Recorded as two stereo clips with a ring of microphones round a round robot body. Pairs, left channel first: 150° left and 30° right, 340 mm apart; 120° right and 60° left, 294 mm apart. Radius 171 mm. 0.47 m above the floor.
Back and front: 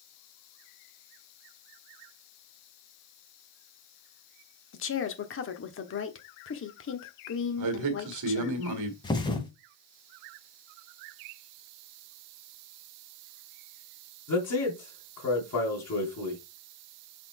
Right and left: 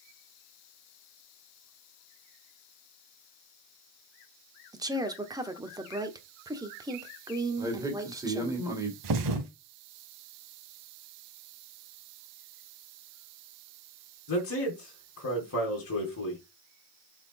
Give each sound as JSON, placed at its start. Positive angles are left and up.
{"t": 4.7, "sound": "a woman speaking", "azimuth_deg": 130, "distance_m": 1.2}
{"t": 7.6, "sound": "a man speaking", "azimuth_deg": -20, "distance_m": 1.9}
{"t": 9.0, "sound": "a thud", "azimuth_deg": 70, "distance_m": 1.5}
{"t": 14.3, "sound": "a man speaking", "azimuth_deg": -160, "distance_m": 3.0}